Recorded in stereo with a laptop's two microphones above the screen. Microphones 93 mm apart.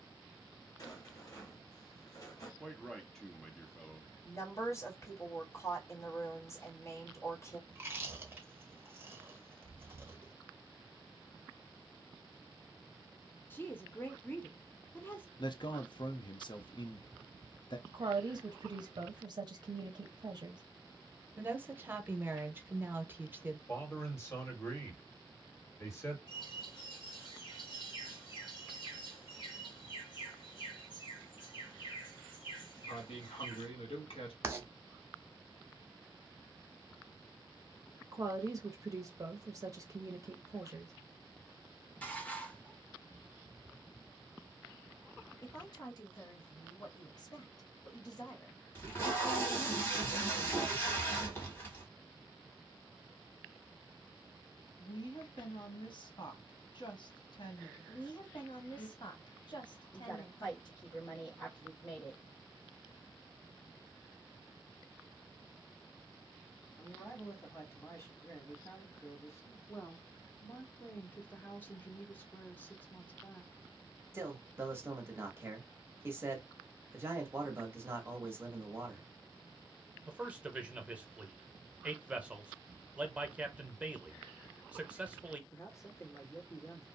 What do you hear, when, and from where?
0.8 s a rattle: 40° left (ahead or behind), 1.7 m
2.6 s a man speaking: 5° left (ahead or behind), 0.7 m
4.2 s a woman speaking: 30° left (ahead or behind), 1.9 m
7.7 s chewing: 25° right (ahead or behind), 0.9 m
13.5 s a woman speaking: 20° left (ahead or behind), 0.5 m
15.4 s a man speaking: 55° left (ahead or behind), 0.6 m
17.9 s a woman speaking: 50° right (ahead or behind), 0.7 m
21.4 s a woman speaking: 20° right (ahead or behind), 0.6 m
23.7 s a man speaking: 30° left (ahead or behind), 1.9 m
26.3 s a bird: 65° left (ahead or behind), 1.6 m
32.9 s a man speaking: 80° left, 1.6 m
34.4 s writing: 25° right (ahead or behind), 0.6 m
38.1 s a woman speaking: 35° right (ahead or behind), 0.8 m
42.0 s dishes clattering: 15° left (ahead or behind), 0.8 m
45.4 s a woman speaking: 45° left (ahead or behind), 1.3 m
48.8 s tape being pulled: 25° left (ahead or behind), 1.9 m
54.8 s a woman speaking: 55° left (ahead or behind), 0.9 m
57.9 s a woman speaking: 55° left (ahead or behind), 0.9 m
59.9 s a woman speaking: 55° left (ahead or behind), 1.3 m
66.8 s a man speaking: 30° left (ahead or behind), 1.0 m
69.7 s a woman speaking: 20° left (ahead or behind), 0.6 m
74.1 s a man speaking: 25° right (ahead or behind), 1.2 m
80.1 s a man speaking: 15° right (ahead or behind), 0.6 m
85.5 s a man speaking: 30° left (ahead or behind), 1.6 m